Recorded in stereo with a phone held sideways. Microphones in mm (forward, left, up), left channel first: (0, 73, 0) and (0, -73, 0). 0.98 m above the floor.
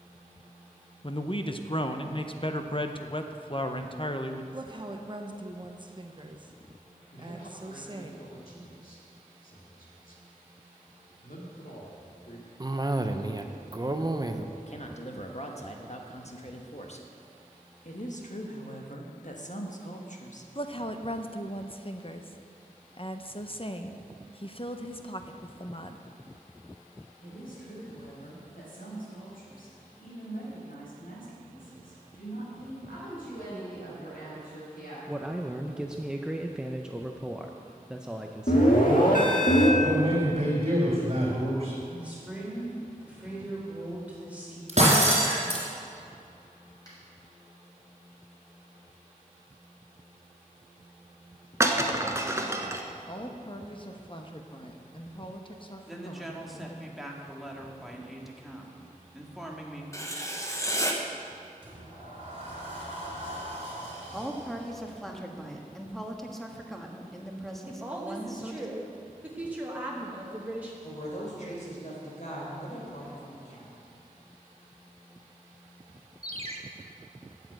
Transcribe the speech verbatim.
When the wheat is grown, it makes better bread to wet the flour entirely with. Look how it runs through one's fingers, and so saying. Madre mía, cómo me. Cannot deliver a broadside without concentrated force. It is true, however, that some sculptures. Look how it runs through one's fingers, and so saying, he filled his pocket with the mud. It is true, however, that some sculptures, even recognized masterpieces, do not leave. Haven't you any of your amateur theater? What I learned gives me a great advantage over Pilar. That's all I can say. Don't make a big deal for that horse. Spring, free your wool to the sea. All parties are flattered by it, and politics are. Then the general sent me back a letter by an aide-de-camp, informing me. All parties are flattered by it, and politics are forgotten in the presence if of one so true. The future admiral of the British. Or were those traces left of God put upon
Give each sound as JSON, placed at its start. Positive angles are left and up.
{"t": 1.0, "sound": "a man speaking", "side_deg": 35, "distance_m": 0.7}
{"t": 4.5, "sound": "a woman speaking", "side_deg": -30, "distance_m": 0.9}
{"t": 7.1, "sound": "a man speaking", "side_deg": 75, "distance_m": 2.0}
{"t": 12.6, "sound": "a cough", "side_deg": -25, "distance_m": 0.6}
{"t": 14.6, "sound": "a man speaking", "side_deg": 50, "distance_m": 1.1}
{"t": 17.9, "sound": "a woman speaking", "side_deg": 60, "distance_m": 1.3}
{"t": 20.6, "sound": "a woman speaking", "side_deg": 40, "distance_m": 0.6}
{"t": 27.2, "sound": "a woman speaking", "side_deg": 80, "distance_m": 4.5}
{"t": 32.9, "sound": "a woman speaking", "side_deg": 85, "distance_m": 5.0}
{"t": 35.1, "sound": "a man speaking", "side_deg": -5, "distance_m": 0.5}
{"t": 38.5, "sound": "an alarm", "side_deg": 70, "distance_m": 1.9}
{"t": 39.8, "sound": "a man speaking", "side_deg": -45, "distance_m": 4.0}
{"t": 41.8, "sound": "a woman speaking", "side_deg": -10, "distance_m": 3.5}
{"t": 44.7, "sound": "breaking glass", "side_deg": -50, "distance_m": 4.0}
{"t": 46.9, "sound": "a finger snap", "side_deg": 25, "distance_m": 4.0}
{"t": 51.6, "sound": "breaking glass", "side_deg": -20, "distance_m": 1.0}
{"t": 53.1, "sound": "a woman speaking", "side_deg": 35, "distance_m": 0.9}
{"t": 55.9, "sound": "a woman speaking", "side_deg": 0, "distance_m": 1.6}
{"t": 59.9, "sound": "writing", "side_deg": 20, "distance_m": 1.0}
{"t": 61.6, "sound": "a sliding door", "side_deg": -40, "distance_m": 4.0}
{"t": 64.1, "sound": "a woman speaking", "side_deg": 0, "distance_m": 1.3}
{"t": 67.7, "sound": "a woman speaking", "side_deg": -10, "distance_m": 1.2}
{"t": 70.8, "sound": "a woman speaking", "side_deg": 55, "distance_m": 3.5}
{"t": 76.2, "sound": "a ringtone", "side_deg": -45, "distance_m": 0.9}